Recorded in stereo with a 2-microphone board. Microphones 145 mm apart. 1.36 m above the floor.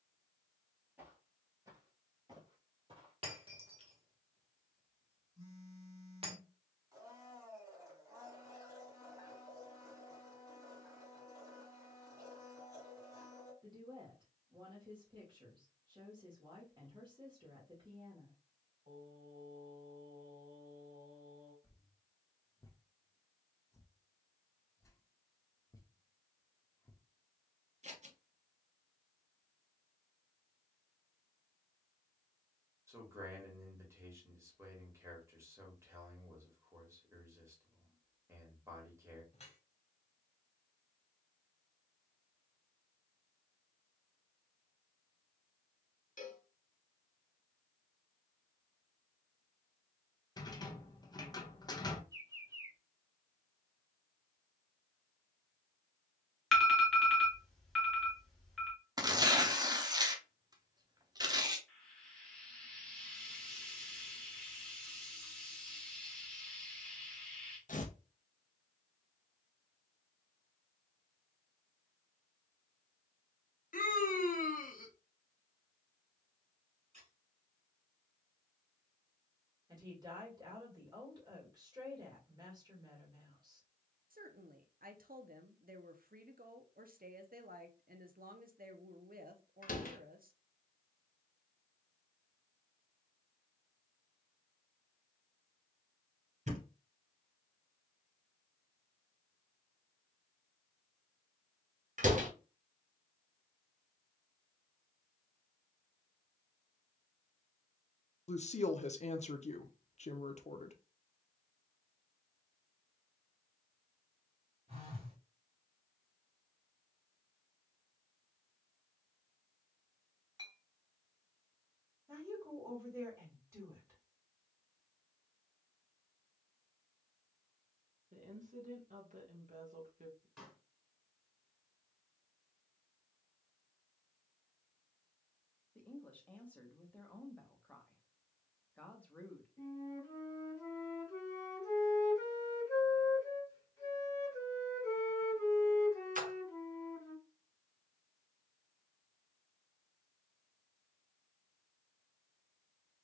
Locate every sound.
1.0 s footsteps: 15° right (ahead or behind), 1.5 m; by 3.2 s 40° right (ahead or behind), 1.7 m
3.2 s breaking glass: 40° right (ahead or behind), 1.0 m
5.4 s a phone buzzing: 20° right (ahead or behind), 1.9 m
6.9 s a blender: 20° right (ahead or behind), 2 m
13.6 s a woman speaking: 35° right (ahead or behind), 1.6 m
18.9 s singing: 80° right, 1.8 m
21.6 s a whoosh: 20° left (ahead or behind), 0.6 m
27.8 s scissors: 55° right (ahead or behind), 0.9 m
32.9 s a man speaking: 20° right (ahead or behind), 1.9 m
39.3 s dripping: 45° left (ahead or behind), 1.1 m
46.2 s a cowbell: 65° left (ahead or behind), 1.4 m
50.4 s a rattle: 30° left (ahead or behind), 0.6 m
52.1 s a bird: 25° right (ahead or behind), 1.4 m
56.5 s an alarm: centre (ahead or behind), 1.6 m
59.0 s tearing paper: 30° right (ahead or behind), 0.6 m
61.7 s frying: 5° left (ahead or behind), 1.3 m
67.7 s tearing paper: 65° left (ahead or behind), 0.8 m
73.7 s a scream: 70° left (ahead or behind), 1.0 m
76.9 s a squeak: 50° right (ahead or behind), 2 m
79.7 s a woman speaking: 30° right (ahead or behind), 1.9 m
84.1 s a woman speaking: 85° right, 0.7 m
89.6 s a door slam: 70° left (ahead or behind), 0.8 m
96.5 s a thud: 55° right (ahead or behind), 2.5 m
102.0 s a door slam: 60° right (ahead or behind), 1.0 m
108.3 s a woman speaking: 50° left (ahead or behind), 0.6 m
114.7 s a phone buzzing: 50° right (ahead or behind), 1.9 m
120.4 s a clink: 30° right (ahead or behind), 0.7 m
122.1 s a woman speaking: 15° right (ahead or behind), 2.0 m
128.1 s a woman speaking: 60° right (ahead or behind), 1.3 m
130.4 s a pop: centre (ahead or behind), 2.5 m
135.8 s a woman speaking: 10° left (ahead or behind), 1.1 m
139.6 s a flute: 15° left (ahead or behind), 1.6 m
146.2 s a splash: 65° right (ahead or behind), 0.7 m